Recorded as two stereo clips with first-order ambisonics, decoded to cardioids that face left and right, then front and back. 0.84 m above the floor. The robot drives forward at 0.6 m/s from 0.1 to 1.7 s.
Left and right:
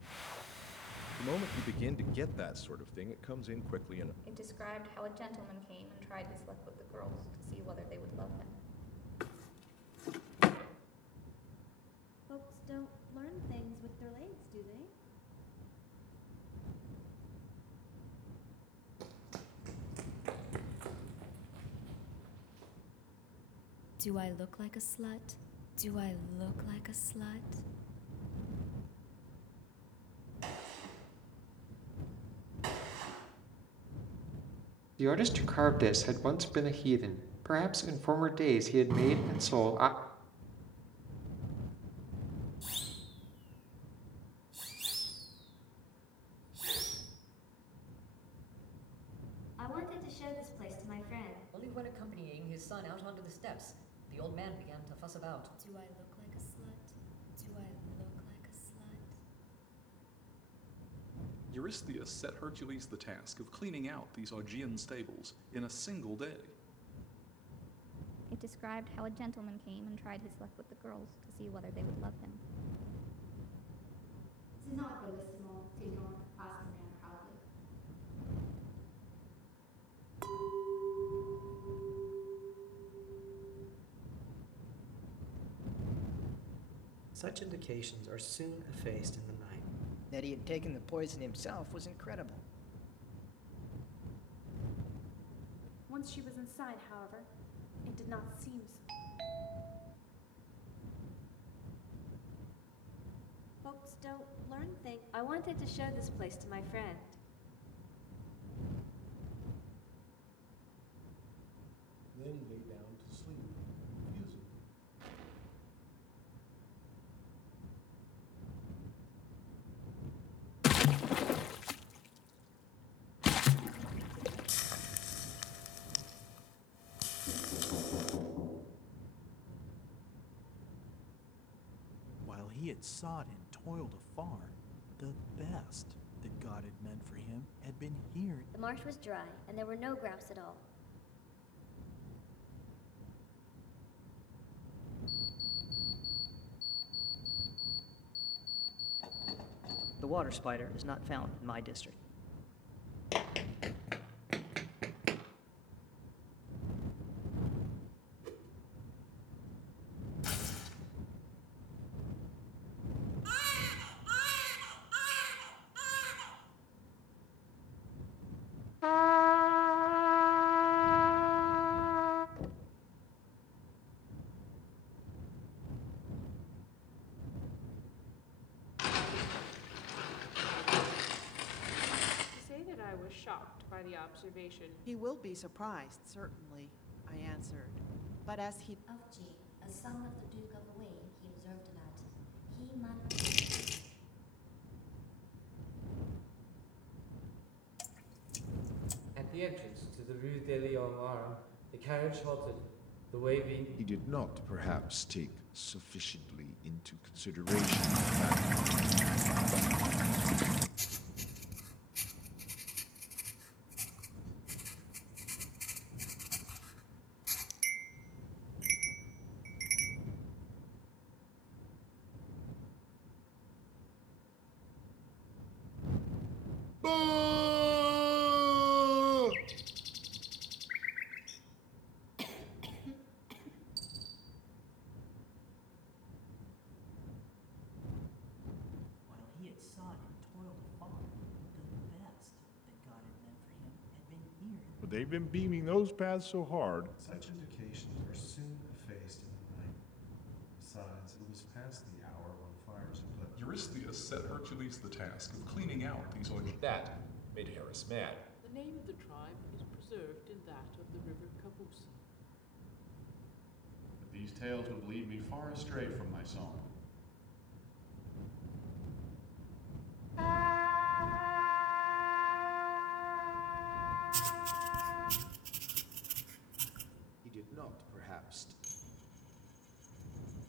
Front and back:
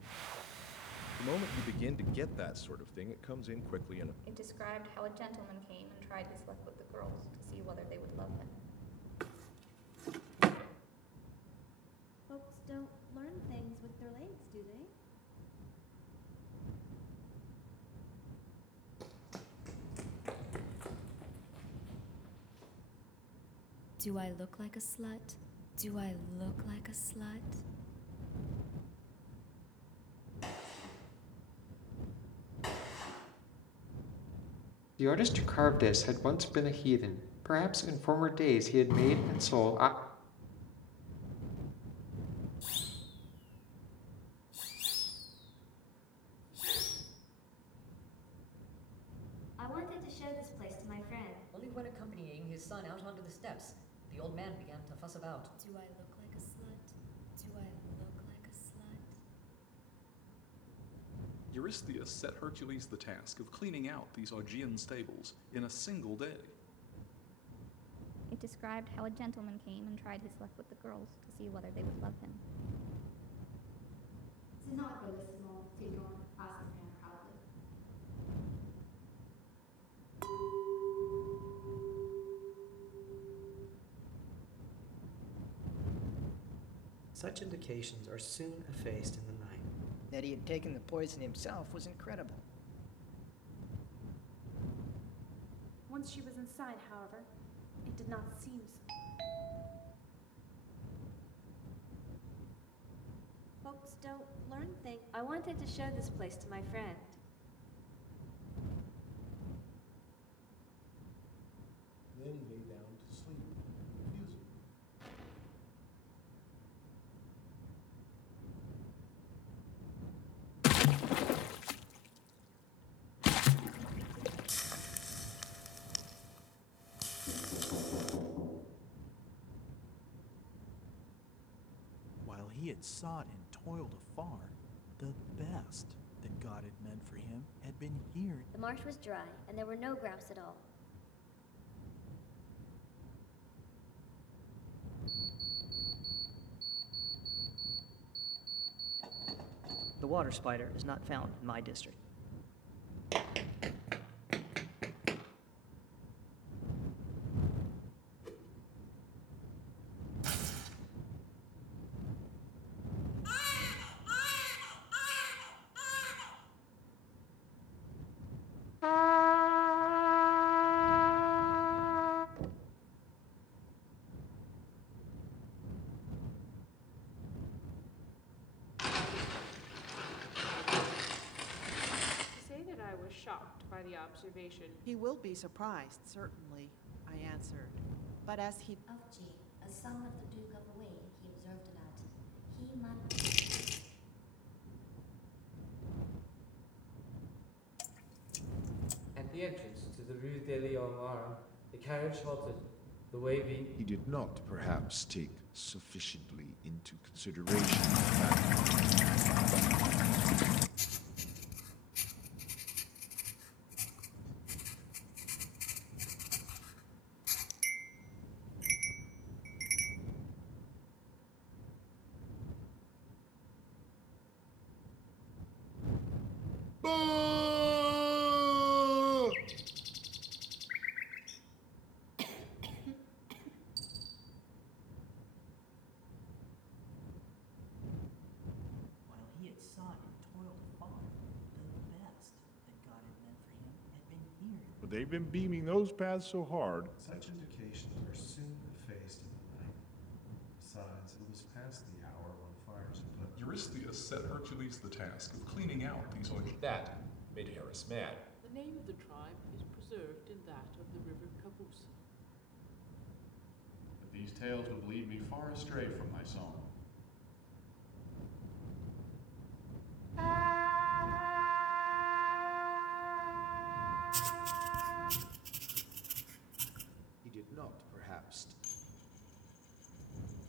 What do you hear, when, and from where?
1.2 s a man speaking: 25° left, 0.8 m; by 4.1 s 40° left, 0.6 m
4.2 s a woman speaking: straight behind, 4.5 m
9.2 s a drawer: 125° left, 0.9 m
12.3 s a woman speaking: 50° left, 1.8 m
19.0 s running footsteps: 100° right, 1.6 m; by 22.7 s 80° right, 5 m
24.0 s a woman speaking: 80° left, 0.8 m
30.4 s a gunshot: 70° right, 6 m
35.0 s a man speaking: 30° right, 2 m
38.9 s an explosion: 20° right, 4 m
42.6 s a siren: 10° left, 5 m; by 47.1 s 20° right, 5 m
49.6 s a woman speaking: 40° left, 7.5 m
51.5 s a man speaking: 105° right, 4.5 m
55.6 s a woman speaking: 165° right, 4 m
61.5 s a man speaking: 10° right, 1.4 m
66.7 s a squeak: 145° right, 2 m
68.3 s a woman speaking: 150° right, 0.5 m
74.6 s a woman speaking: 5° right, 9 m
80.2 s a clink: 145° right, 1.3 m
87.2 s a man speaking: 120° right, 2.5 m
90.1 s a man speaking: 35° left, 1.0 m
95.9 s a woman speaking: 120° left, 2.5 m
98.9 s a doorbell: 145° right, 1.4 m
103.6 s a woman speaking: 120° left, 2.5 m
105.1 s a woman speaking: 90° left, 2.5 m
112.1 s a man speaking: 50° right, 4 m
115.0 s an explosion: 85° right, 1.2 m
120.6 s a splash: 35° left, 0.6 m
124.5 s frying: 80° left, 1.8 m
127.3 s knocking: 45° left, 5.5 m
132.2 s a man speaking: 50° left, 0.5 m
138.5 s a woman speaking: 45° left, 1.6 m
145.1 s an alarm clock: 115° left, 3 m
150.0 s a man speaking: 155° left, 1.1 m
153.1 s running footsteps: 130° left, 1.3 m; by 155.2 s 100° right, 1.1 m
158.2 s a whoosh: 85° right, 1.1 m
160.2 s tearing paper: 145° left, 4.5 m
163.2 s a baby crying: 60° right, 4.5 m
168.8 s a trumpet: 45° left, 1.0 m
172.4 s knocking: 150° left, 0.8 m
178.8 s footsteps: 70° left, 5.5 m; by 182.2 s 75° left, 3 m
182.3 s a woman speaking: 65° left, 2.5 m
184.9 s a woman speaking: 170° left, 1.0 m
188.9 s a woman speaking: 40° left, 6.5 m
193.1 s crumpling: 35° left, 2.5 m
197.8 s dripping: 25° left, 0.8 m
199.2 s a man speaking: 80° right, 3 m
203.8 s a man speaking: 85° left, 0.9 m
207.5 s dripping: 5° right, 0.5 m
210.8 s writing: 10° left, 1.6 m
217.6 s a bell: 120° right, 0.5 m
226.8 s a scream: 115° right, 0.9 m
229.3 s a bird: 45° left, 2 m
232.2 s a cough: 175° right, 6 m
233.8 s a dropped coin: 135° right, 6 m
239.1 s a man speaking: 165° right, 6 m
244.8 s a man speaking: 95° left, 0.7 m
247.0 s a man speaking: 40° left, 6.5 m
253.4 s a man speaking: 40° left, 4.5 m
256.6 s a man speaking: 110° right, 4 m
258.4 s a woman speaking: 130° left, 2.5 m
264.0 s a man speaking: 10° right, 6.5 m
270.2 s a trumpet: 125° left, 2 m
274.1 s writing: 120° right, 1.3 m
277.2 s a man speaking: 145° right, 2.5 m
278.6 s dishes clattering: straight ahead, 3.5 m